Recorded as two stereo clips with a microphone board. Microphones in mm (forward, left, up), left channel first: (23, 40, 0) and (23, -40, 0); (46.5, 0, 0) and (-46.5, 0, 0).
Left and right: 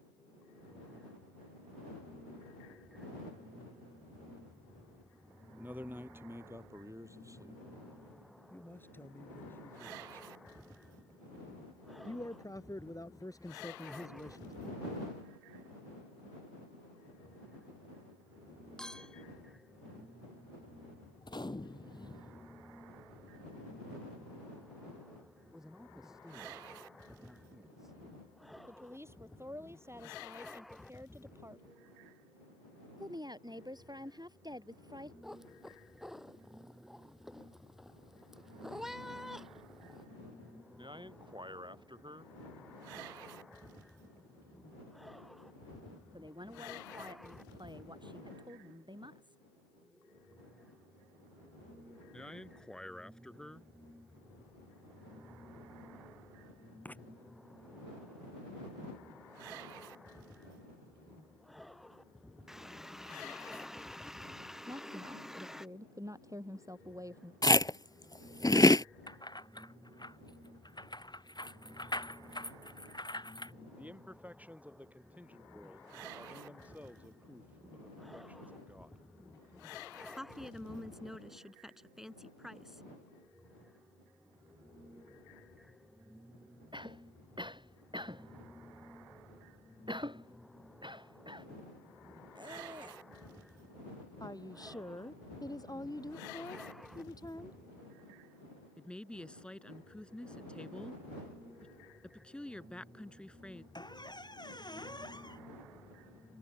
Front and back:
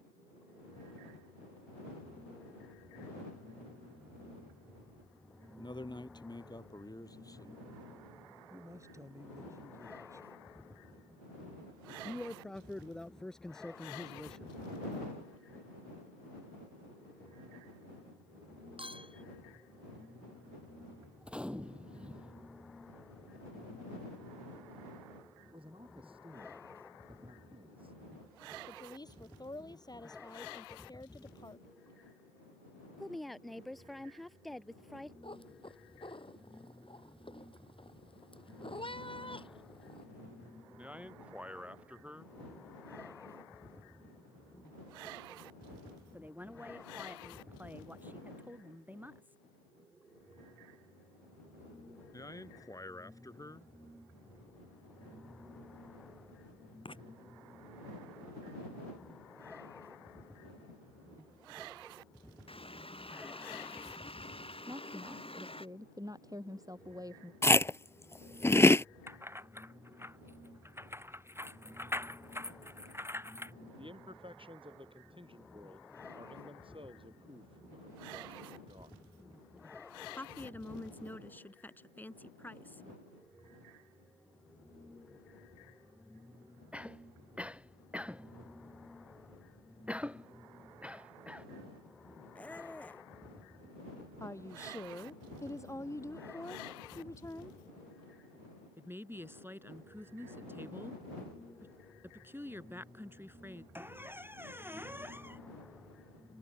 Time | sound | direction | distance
5.6 | a man speaking | 25° right | ?
8.5 | a man speaking | 140° left | ?
12.1 | a man speaking | 80° left | ?
18.8 | a clink | 170° left | ?
21.2 | a gunshot | 100° left | ?
25.5 | a man speaking | 175° right | ?
28.7 | a woman speaking | 35° right | ?
33.0 | a woman speaking | 90° right | ?
35.2 | a cat meowing | 5° right | ?
40.8 | a man speaking | 105° right | ?
46.1 | a woman speaking | 110° right | ?
52.1 | a man speaking | 15° left | ?
56.9 | writing | 20° left | ?
62.5 | a running tap | 5° right | ?
64.7 | a woman speaking | 135° right | ?
67.4 | chewing | 60° left | ?
69.1 | keys jangling | 115° left | ?
73.8 | a man speaking | 160° right | ?
80.2 | a woman speaking | 15° right | ?
86.7 | a cough | 105° right | ?
92.3 | a squeak | 75° right | ?
94.2 | a woman speaking | 55° left | ?
98.8 | a woman speaking | 150° left | ?
103.7 | a squeak | 115° left | ?